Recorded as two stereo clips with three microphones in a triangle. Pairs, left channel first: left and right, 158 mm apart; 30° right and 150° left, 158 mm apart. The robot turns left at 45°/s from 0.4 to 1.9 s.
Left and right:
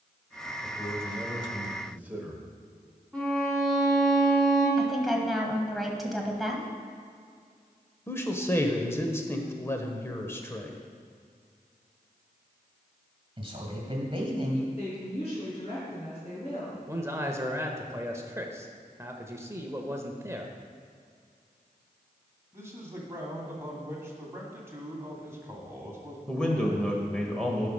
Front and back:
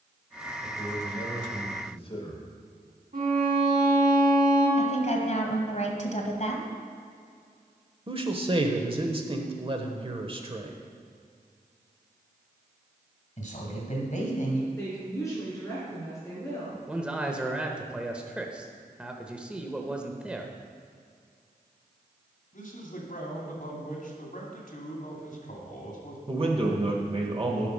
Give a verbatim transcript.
I think I've now earned the right to dub it that. Who shall say that his instinct led him here astray? One's eyes are apt to play us tricks. How could you see what wasn't there? This is the ground upon which the rectitude of his cause was The window nook made almost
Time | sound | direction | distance
0.6 | a man speaking | 40° left | 1.8 m
3.1 | a violin | 175° left | 3 m
4.8 | a woman speaking | straight ahead | 1.6 m
8.1 | a man speaking | 150° left | 1.0 m
13.4 | a man speaking | 45° right | 2 m
14.7 | a woman speaking | 40° left | 3.5 m
16.9 | a man speaking | 135° right | 0.9 m
22.5 | a man speaking | 20° right | 2.5 m
26.3 | a man speaking | 170° left | 1.3 m